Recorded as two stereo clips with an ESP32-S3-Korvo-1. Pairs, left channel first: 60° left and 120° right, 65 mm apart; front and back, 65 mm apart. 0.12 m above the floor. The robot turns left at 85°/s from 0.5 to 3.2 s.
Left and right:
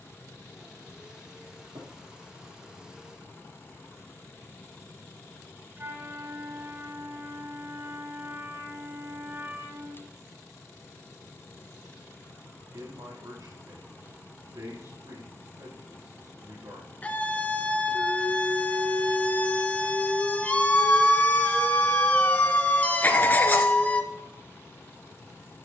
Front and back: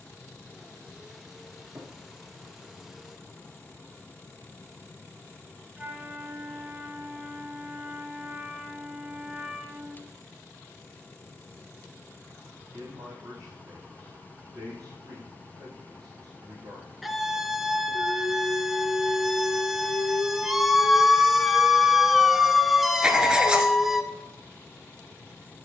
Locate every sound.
1.5 s a cupboard door: 100° right, 5.5 m; by 1.9 s 135° right, 5.5 m
5.8 s a flute: 125° right, 1.8 m
12.7 s a man speaking: 150° right, 7 m
17.0 s a scream: 95° left, 1.2 m
23.0 s writing: 110° left, 1.2 m